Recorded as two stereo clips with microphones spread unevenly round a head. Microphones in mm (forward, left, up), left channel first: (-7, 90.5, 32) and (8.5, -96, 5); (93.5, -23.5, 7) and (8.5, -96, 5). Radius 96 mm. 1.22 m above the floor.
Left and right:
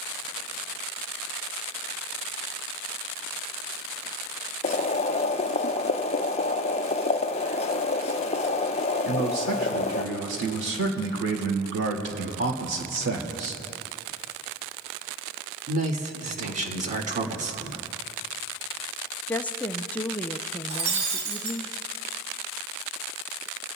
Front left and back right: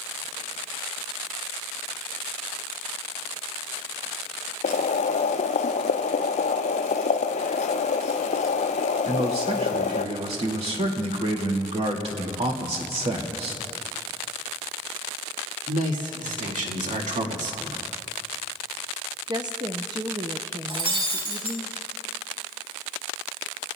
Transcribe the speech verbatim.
In though sexual curiosity was certainly greater in regard to the opposite sex. Nice distinctions are troublesome. Just then Julia came in with the evening.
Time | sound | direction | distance
4.6 | boiling | 45° left | 0.5 m
9.1 | a man speaking | 110° right | 2.5 m
15.7 | a man speaking | 140° right | 2 m
19.3 | a woman speaking | straight behind | 0.6 m
20.7 | breaking glass | 105° right | 3 m